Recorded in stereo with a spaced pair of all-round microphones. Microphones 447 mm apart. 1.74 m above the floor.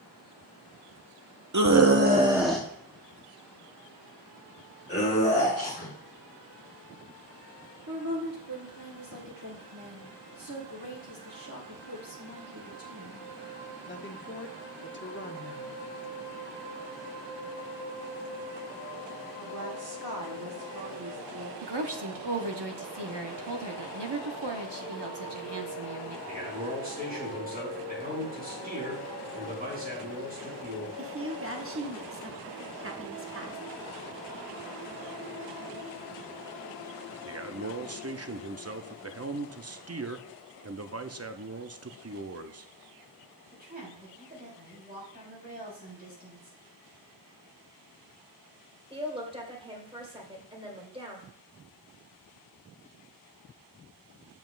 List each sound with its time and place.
1.5 s a scream: 40° right (ahead or behind), 0.7 m; by 5.9 s 25° left (ahead or behind), 4 m
7.9 s a woman speaking: 45° right (ahead or behind), 1.5 m
13.9 s a woman speaking: 25° left (ahead or behind), 0.8 m
19.4 s a woman speaking: 55° right (ahead or behind), 1.6 m
21.6 s a woman speaking: 60° right (ahead or behind), 0.9 m
26.3 s a man speaking: 20° right (ahead or behind), 5 m
31.0 s a woman speaking: 30° right (ahead or behind), 1.1 m
37.2 s a man speaking: 35° right (ahead or behind), 0.5 m
43.5 s a woman speaking: 20° right (ahead or behind), 3.5 m
48.9 s a woman speaking: 10° right (ahead or behind), 1.9 m